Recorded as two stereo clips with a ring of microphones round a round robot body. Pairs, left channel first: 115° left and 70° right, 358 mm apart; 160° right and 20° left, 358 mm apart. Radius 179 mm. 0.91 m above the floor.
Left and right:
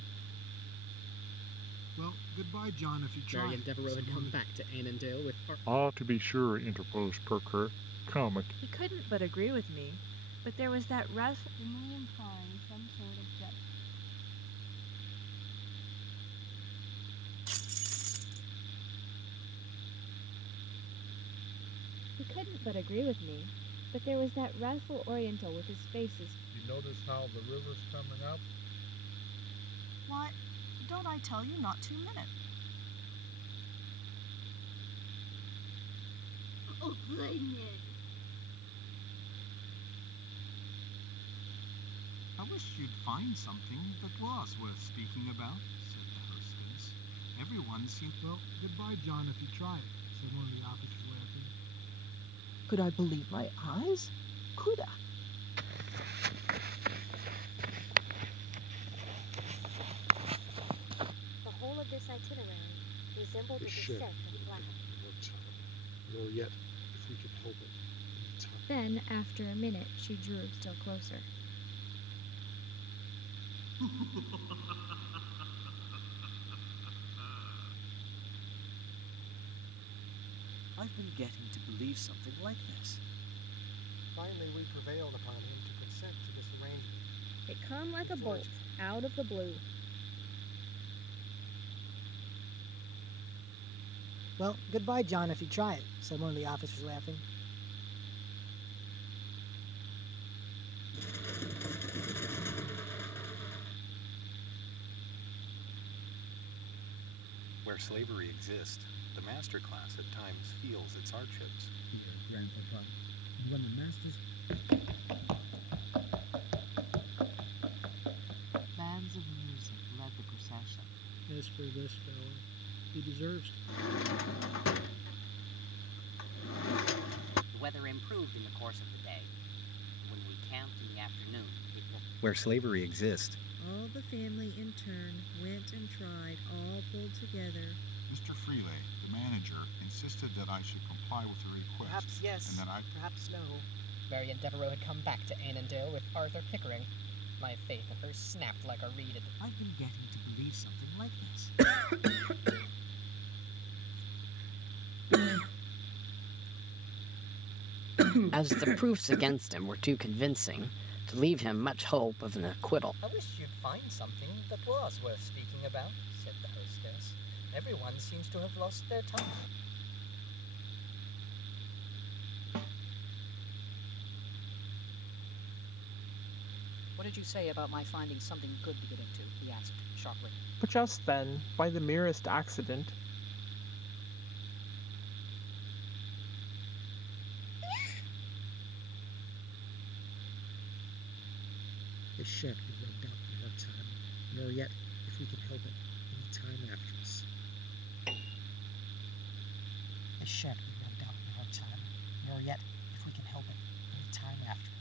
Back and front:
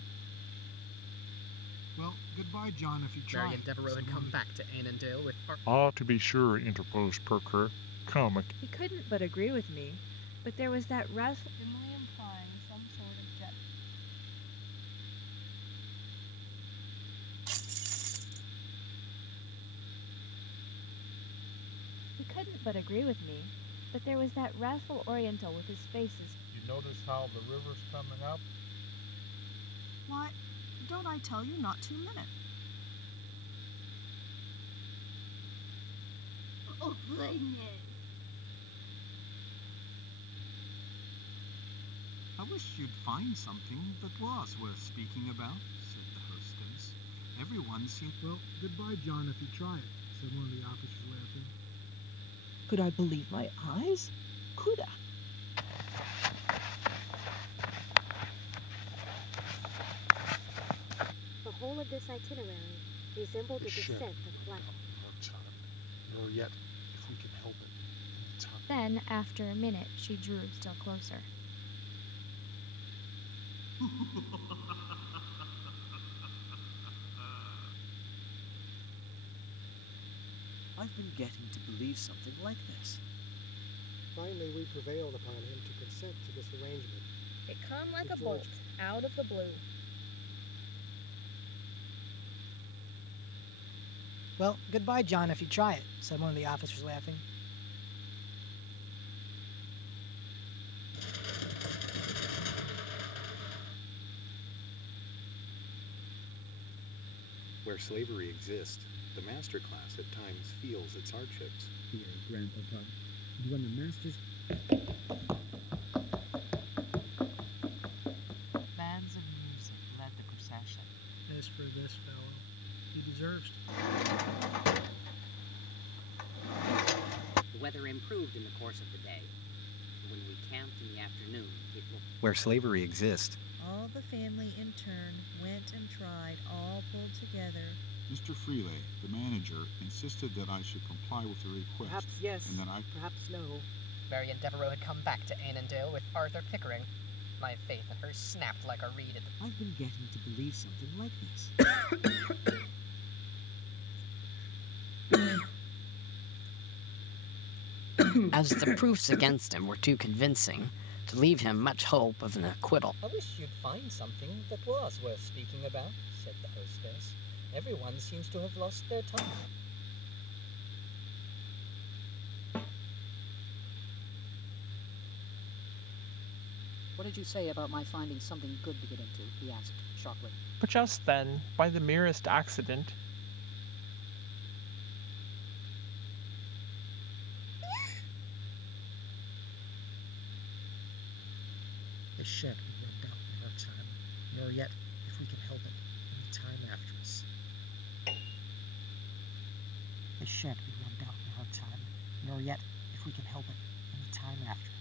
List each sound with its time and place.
2.0 s a man speaking: 120° right
3.3 s a man speaking: 175° right
5.7 s a man speaking: 150° right
8.6 s a woman speaking: 105° right
11.6 s a woman speaking: 170° right
17.5 s keys jangling: 10° right
22.2 s a woman speaking: 135° right
26.5 s a man speaking: 175° left
30.1 s a woman speaking: 105° right
36.7 s a woman speaking: 165° left
42.4 s a man speaking: 155° left
48.2 s a man speaking: 100° right
52.7 s a woman speaking: 170° left
55.6 s footsteps: 130° right; by 61.1 s 145° right
61.5 s a woman speaking: 110° left
63.6 s a man speaking: straight behind
68.7 s a woman speaking: 175° left
73.8 s laughter: 115° right
80.8 s a man speaking: 115° right
84.2 s a man speaking: 130° left
87.5 s a woman speaking: 150° right
94.4 s a man speaking: 150° right
100.9 s dishes clattering: 165° right
107.7 s a man speaking: 90° right
111.9 s a man speaking: 135° left
114.5 s running footsteps: 30° right; by 118.7 s 75° right
118.8 s a woman speaking: 145° right
121.3 s a man speaking: 140° right
123.7 s a drawer: 170° left
127.5 s a man speaking: 95° right
132.2 s a man speaking: 165° left
133.6 s a woman speaking: 175° left
138.1 s a man speaking: 130° left
141.8 s a man speaking: 60° right
144.1 s a man speaking: 140° right
149.4 s a man speaking: 130° left
151.6 s a cough: 110° right
158.3 s a man speaking: 155° right
163.0 s a man speaking: 95° left
169.2 s a microwave: 160° left
172.6 s a snare drum: 75° right
177.0 s a woman speaking: 125° left
180.6 s a woman speaking: 30° left
187.6 s a gasp: 120° left
192.2 s a man speaking: 175° left
198.1 s a piano: 155° right
200.2 s a man speaking: 105° left